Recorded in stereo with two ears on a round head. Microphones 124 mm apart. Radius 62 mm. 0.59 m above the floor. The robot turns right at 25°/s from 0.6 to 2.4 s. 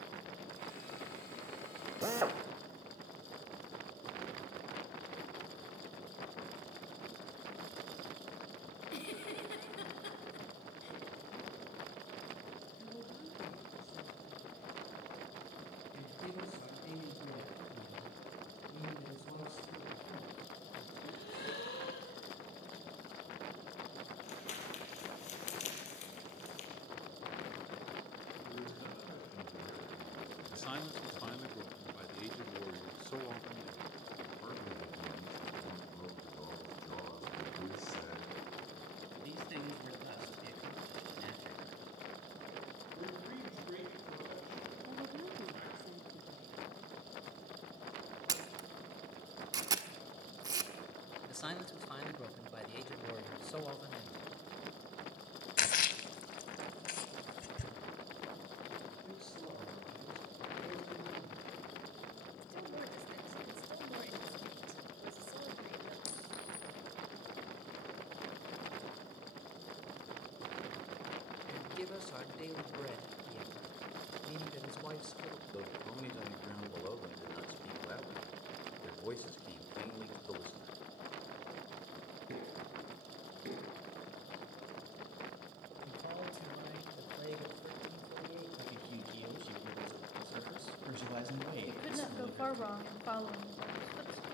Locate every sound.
2.0 s a drill: 25° right (ahead or behind), 1.2 m; by 2.4 s 15° right (ahead or behind), 1.2 m
8.9 s a giggle: 80° left, 2.5 m
12.8 s a woman speaking: centre (ahead or behind), 9.5 m
15.9 s a woman speaking: 55° left (ahead or behind), 5.5 m
21.0 s a gasp: 85° left, 5.5 m
24.2 s crumpling: 55° left (ahead or behind), 5.5 m
28.4 s a man speaking: 30° left (ahead or behind), 6.5 m
30.5 s a man speaking: 10° left (ahead or behind), 0.9 m
34.4 s a man speaking: 25° left (ahead or behind), 5.5 m
39.2 s a man speaking: 70° right (ahead or behind), 4 m
43.0 s a man speaking: 55° right (ahead or behind), 7 m
44.9 s a woman speaking: 40° right (ahead or behind), 1.5 m
48.3 s a camera shutter: 25° right (ahead or behind), 1.3 m
51.3 s a man speaking: 5° left (ahead or behind), 2 m
55.6 s a splash: 60° left (ahead or behind), 0.9 m
59.0 s a man speaking: 5° left (ahead or behind), 9.5 m
62.4 s a woman speaking: 75° right (ahead or behind), 2 m
66.0 s a clink: 85° left, 5.5 m
71.5 s a woman speaking: 5° left (ahead or behind), 2 m
75.5 s a man speaking: 10° left (ahead or behind), 2.5 m
82.3 s knocking: 70° right (ahead or behind), 8.5 m
85.8 s a man speaking: 70° right (ahead or behind), 3 m
88.6 s a man speaking: 35° right (ahead or behind), 3 m
91.7 s a woman speaking: 10° left (ahead or behind), 2.5 m